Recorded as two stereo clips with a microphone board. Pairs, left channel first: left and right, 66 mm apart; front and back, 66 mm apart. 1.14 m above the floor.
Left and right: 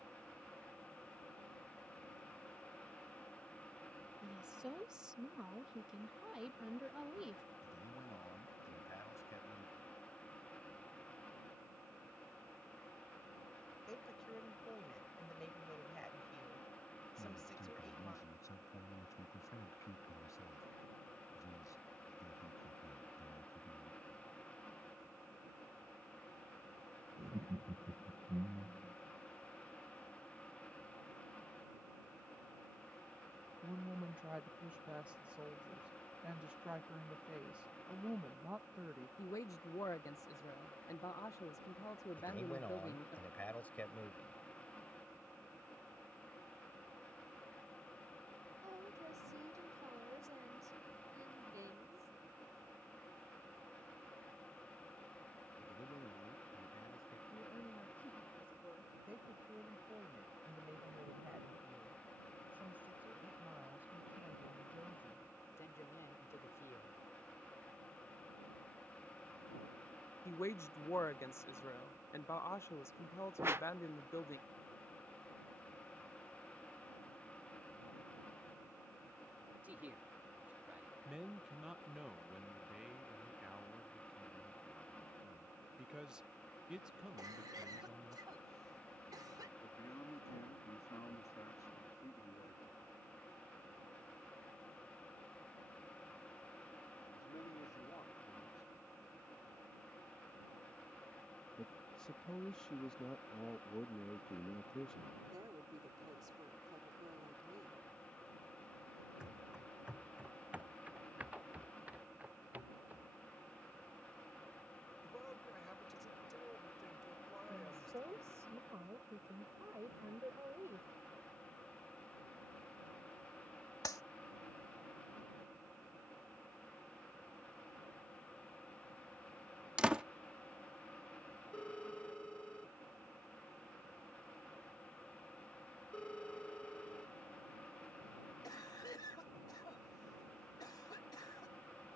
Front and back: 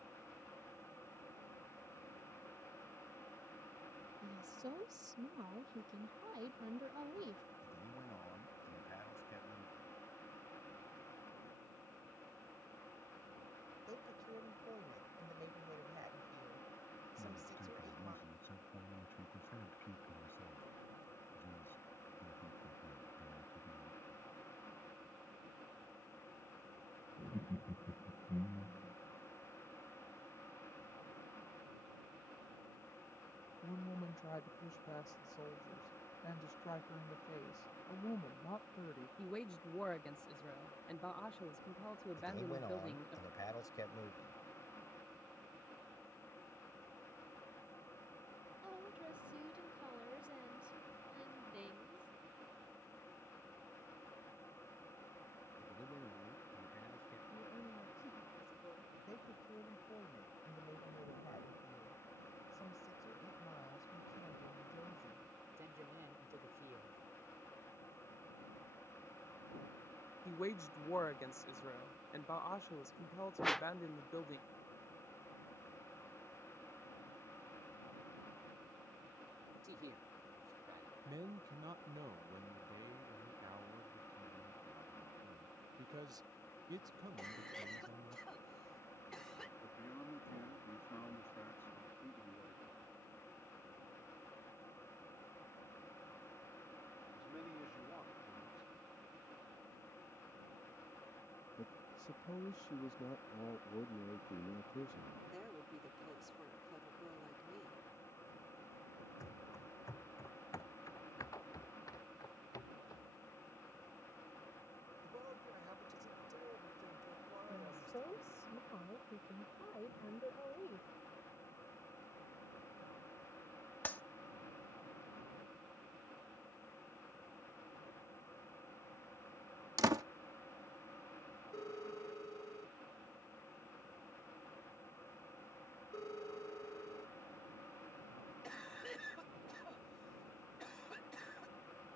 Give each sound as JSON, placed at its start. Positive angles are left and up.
{"t": 4.2, "sound": "a woman speaking", "azimuth_deg": -170}
{"t": 7.6, "sound": "a man speaking", "azimuth_deg": 45}
{"t": 13.9, "sound": "a woman speaking", "azimuth_deg": 170}
{"t": 17.2, "sound": "a man speaking", "azimuth_deg": 55}
{"t": 27.2, "sound": "laughter", "azimuth_deg": -65}
{"t": 33.6, "sound": "a woman speaking", "azimuth_deg": -20}
{"t": 39.2, "sound": "a woman speaking", "azimuth_deg": 75}
{"t": 42.2, "sound": "a man speaking", "azimuth_deg": 20}
{"t": 48.6, "sound": "a woman speaking", "azimuth_deg": -110}
{"t": 55.6, "sound": "a man speaking", "azimuth_deg": 75}
{"t": 57.3, "sound": "a woman speaking", "azimuth_deg": 30}
{"t": 59.1, "sound": "a woman speaking", "azimuth_deg": -25}
{"t": 65.6, "sound": "a man speaking", "azimuth_deg": 135}
{"t": 70.2, "sound": "a woman speaking", "azimuth_deg": 40}
{"t": 73.4, "sound": "a whoosh", "azimuth_deg": -80}
{"t": 79.6, "sound": "a man speaking", "azimuth_deg": -155}
{"t": 81.0, "sound": "a man speaking", "azimuth_deg": -170}
{"t": 87.2, "sound": "a cough", "azimuth_deg": -80}
{"t": 89.6, "sound": "a man speaking", "azimuth_deg": 55}
{"t": 97.2, "sound": "a man speaking", "azimuth_deg": 100}
{"t": 101.6, "sound": "a man speaking", "azimuth_deg": 10}
{"t": 105.3, "sound": "a woman speaking", "azimuth_deg": -90}
{"t": 109.2, "sound": "running footsteps", "azimuth_deg": -15}
{"t": 115.0, "sound": "a man speaking", "azimuth_deg": 175}
{"t": 117.5, "sound": "a woman speaking", "azimuth_deg": -45}
{"t": 123.8, "sound": "a clap", "azimuth_deg": 60}
{"t": 129.8, "sound": "a door slam", "azimuth_deg": -165}
{"t": 131.5, "sound": "a phone ringing", "azimuth_deg": 15}
{"t": 138.4, "sound": "a cough", "azimuth_deg": 80}